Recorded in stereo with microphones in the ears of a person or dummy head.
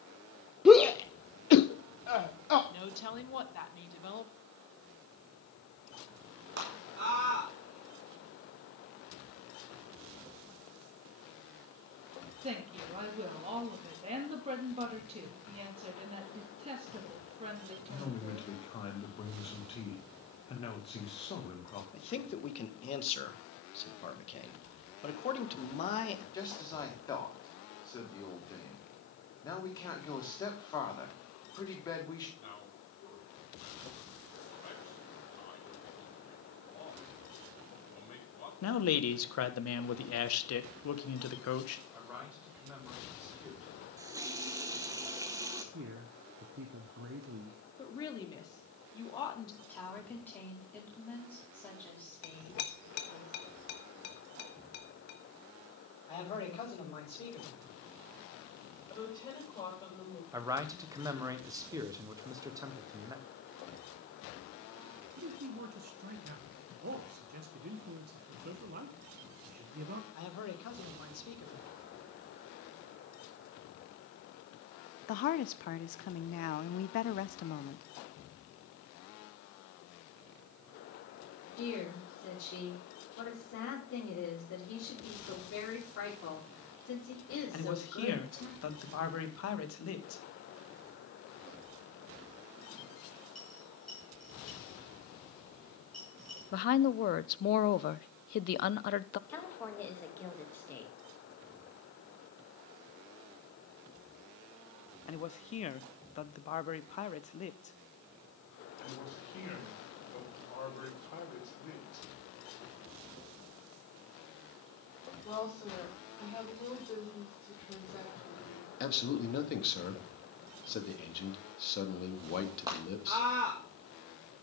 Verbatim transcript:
No telling what that may develop. Ah. Thank you, I will, all of it, and the bread and butter too, he answered in that detestable, friendly tone. Only meant to be kind to bring you some tea, and now it seems so improper. I think that we can answer, said Barbicane, but according to my... Just as I thought, said the old dame. Now we can't go a step farther. Pretty bad we should... Now, Now, ladies, cried the man with the ash stick, looking into the coach. A right to commemorate the spirit. Here, the people gravely. But really, miss, you oughtn't. The tower contained implements such as spades. I have heard a cousin of mine speak of them. About ten o'clock on the moon. A right to commemorate the spirit in which Mister Templeton met. If we were to strike out all suggested influences for social life, we should give up. I have heard a cousin of mine speak of it. The hardest part is coming now, and we'd better rest a moment. Dear, said she, what a sad thing it is that he should be so very frightful, since he is and so it was good. Here that the Barbary pirates lived. Behind the words, moreover, hid the unuttered thought. California is a gilded state. And it was here that the Barbary pirates lived. And it was here that the Barbary pirates lived. Well, sir, I have no business to transact with you. Absolutely nothing, sir, said the agent, suddenly white to the lips. Ah!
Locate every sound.
0.7 s a shout: centre (ahead or behind), 0.6 m; by 2.6 s 80° left, 1.0 m
2.7 s a woman speaking: 60° left (ahead or behind), 1.6 m
6.6 s a scream: 60° right (ahead or behind), 3 m
12.4 s a woman speaking: 30° right (ahead or behind), 2.0 m
17.9 s a man speaking: 30° left (ahead or behind), 1.8 m
21.9 s a man speaking: 35° left (ahead or behind), 1.5 m
26.3 s a man speaking: 20° left (ahead or behind), 3 m
32.4 s a man speaking: 40° left (ahead or behind), 5.5 m
38.6 s a man speaking: 85° left, 1.5 m
41.9 s a man speaking: 5° right (ahead or behind), 5 m
44.0 s a running tap: 15° right (ahead or behind), 0.7 m
45.7 s a man speaking: 60° right (ahead or behind), 0.9 m
47.8 s a woman speaking: 25° left (ahead or behind), 2.5 m
49.6 s a woman speaking: 10° left (ahead or behind), 4.5 m
52.2 s a clink: 50° left (ahead or behind), 1.0 m
56.1 s a man speaking: 30° left (ahead or behind), 6 m
58.9 s a woman speaking: 20° left (ahead or behind), 7 m
60.3 s a man speaking: 15° right (ahead or behind), 1.1 m
65.2 s a man speaking: 50° right (ahead or behind), 1.0 m
70.1 s a man speaking: 85° left, 2 m
75.1 s a woman speaking: 40° left (ahead or behind), 0.5 m
81.6 s a woman speaking: 70° left (ahead or behind), 4.5 m
87.5 s a man speaking: 80° left, 2.5 m
93.3 s a dropped coin: centre (ahead or behind), 4 m
96.5 s a woman speaking: 50° left (ahead or behind), 0.6 m
99.3 s a woman speaking: 15° left (ahead or behind), 2.5 m
105.0 s a man speaking: 35° left (ahead or behind), 0.7 m
108.8 s a man speaking: 60° left (ahead or behind), 4.5 m
115.2 s a woman speaking: 25° left (ahead or behind), 5.5 m
118.8 s a man speaking: 55° left (ahead or behind), 1.8 m
122.7 s a scream: 20° right (ahead or behind), 2 m